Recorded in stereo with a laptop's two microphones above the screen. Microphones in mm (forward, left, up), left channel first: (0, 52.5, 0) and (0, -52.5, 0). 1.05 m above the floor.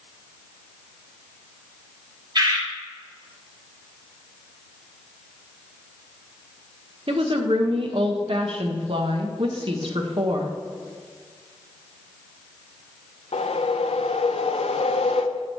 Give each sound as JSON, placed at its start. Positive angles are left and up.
{"t": 2.4, "sound": "a bird", "side_deg": -45, "distance_m": 1.9}
{"t": 7.1, "sound": "a woman speaking", "side_deg": -60, "distance_m": 1.2}
{"t": 13.3, "sound": "a whoosh", "side_deg": 75, "distance_m": 0.5}